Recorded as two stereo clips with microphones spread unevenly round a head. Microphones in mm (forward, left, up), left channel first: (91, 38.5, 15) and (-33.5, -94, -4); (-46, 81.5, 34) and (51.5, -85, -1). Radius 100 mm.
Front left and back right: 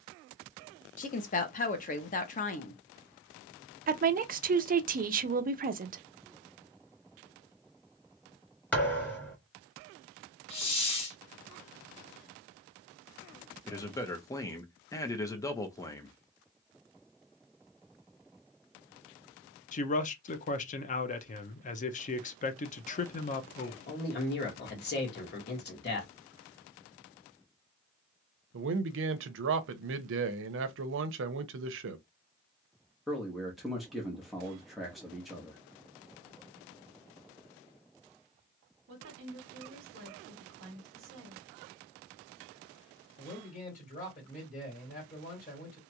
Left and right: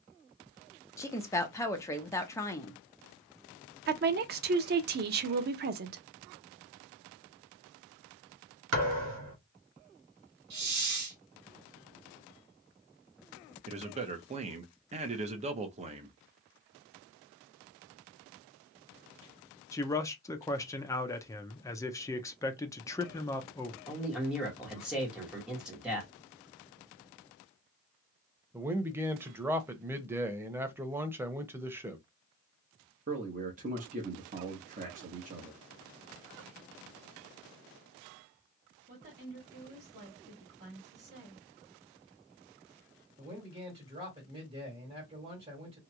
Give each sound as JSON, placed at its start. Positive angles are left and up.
{"t": 1.0, "sound": "a woman speaking", "azimuth_deg": 40, "distance_m": 0.7}
{"t": 3.9, "sound": "a woman speaking", "azimuth_deg": -95, "distance_m": 0.5}
{"t": 8.7, "sound": "a thud", "azimuth_deg": -30, "distance_m": 2.0}
{"t": 10.5, "sound": "a hiss", "azimuth_deg": -15, "distance_m": 1.4}
{"t": 13.7, "sound": "a man speaking", "azimuth_deg": -25, "distance_m": 0.7}
{"t": 19.7, "sound": "a man speaking", "azimuth_deg": 40, "distance_m": 0.5}
{"t": 23.9, "sound": "a man speaking", "azimuth_deg": 20, "distance_m": 1.5}
{"t": 28.5, "sound": "a man speaking", "azimuth_deg": -135, "distance_m": 0.6}
{"t": 33.1, "sound": "a man speaking", "azimuth_deg": -50, "distance_m": 1.0}
{"t": 38.9, "sound": "a woman speaking", "azimuth_deg": -105, "distance_m": 1.1}
{"t": 43.2, "sound": "a man speaking", "azimuth_deg": -5, "distance_m": 2.0}